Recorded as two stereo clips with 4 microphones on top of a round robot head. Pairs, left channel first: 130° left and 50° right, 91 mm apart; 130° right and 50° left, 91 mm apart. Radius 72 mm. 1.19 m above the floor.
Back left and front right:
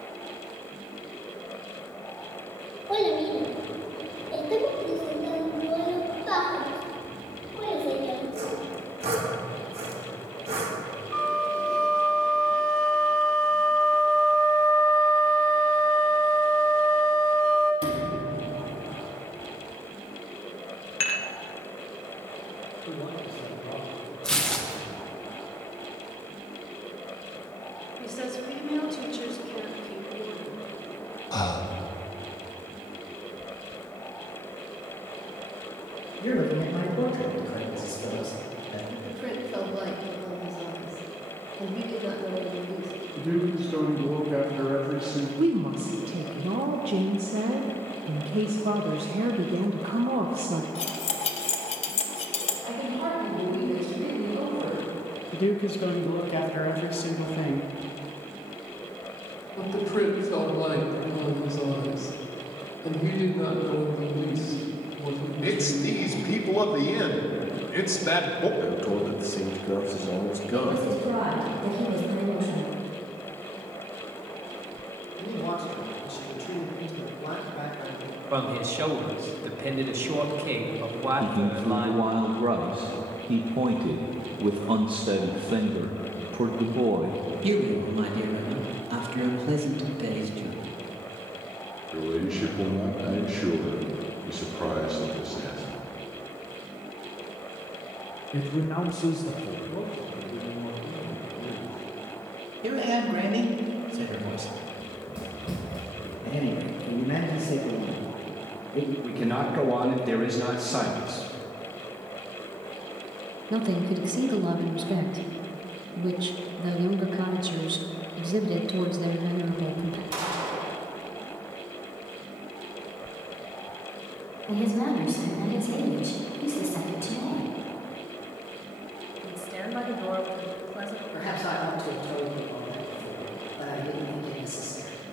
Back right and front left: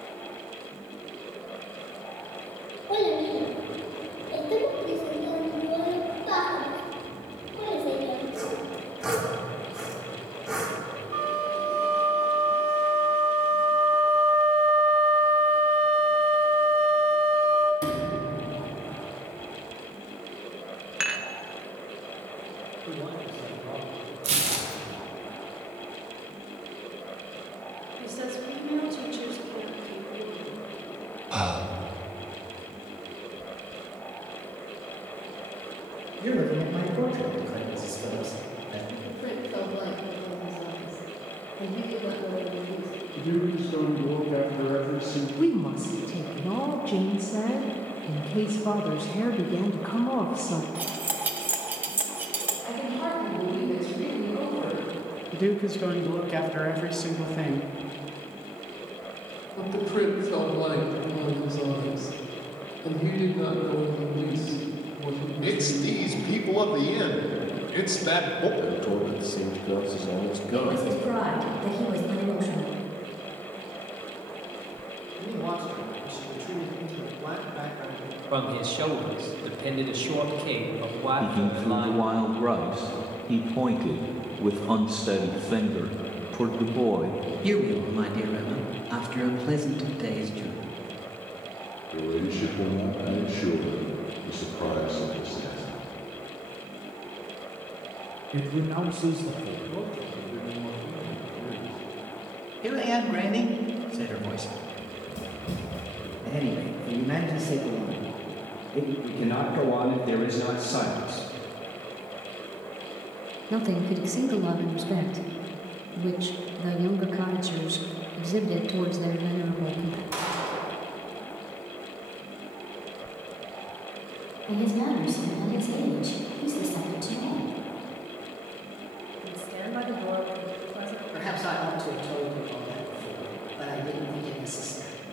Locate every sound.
2.9 s a child speaking: 145° right, 3.5 m; by 8.2 s 155° right, 6 m
8.3 s sawing: 35° right, 1.8 m
11.1 s a flute: 50° left, 1.6 m
17.8 s a sliding door: 80° right, 3 m
21.0 s dishes clattering: 130° left, 0.8 m
22.9 s a man speaking: 110° left, 1.6 m
24.2 s tearing paper: 50° left, 0.9 m
28.0 s a woman speaking: 50° left, 2 m
31.3 s breathing: 125° left, 0.7 m
36.2 s a man speaking: 95° left, 4.5 m
38.9 s a woman speaking: 135° right, 1.5 m
43.1 s a man speaking: 130° right, 1.8 m
45.4 s a woman speaking: 60° right, 0.7 m
50.8 s cutlery clinking: 120° left, 0.8 m
52.6 s a woman speaking: 45° right, 3.5 m
55.3 s a man speaking: 145° left, 1.0 m
59.6 s a woman speaking: 175° right, 3 m
65.4 s a man speaking: 170° right, 1.6 m
68.6 s a man speaking: 165° right, 1.0 m
70.5 s a woman speaking: 40° right, 5 m
75.2 s a man speaking: 115° left, 3 m
78.3 s a man speaking: 10° left, 1.3 m
81.2 s a man speaking: 30° right, 0.8 m
87.4 s a man speaking: 35° right, 1.5 m
91.9 s a man speaking: 130° right, 1.4 m
98.3 s a man speaking: 75° left, 0.6 m
99.7 s a man speaking: 150° left, 1.5 m
102.6 s a man speaking: 50° right, 1.9 m
104.8 s running footsteps: 115° right, 2.5 m; by 106.1 s 155° right, 2.5 m
106.2 s a man speaking: 140° left, 1.2 m
109.0 s a man speaking: 135° right, 1.1 m
113.5 s a woman speaking: 10° right, 1.1 m
120.1 s a gunshot: 15° right, 2.5 m
124.5 s a woman speaking: 165° right, 4 m
129.2 s a woman speaking: 40° left, 1.5 m
131.1 s a man speaking: 145° left, 1.8 m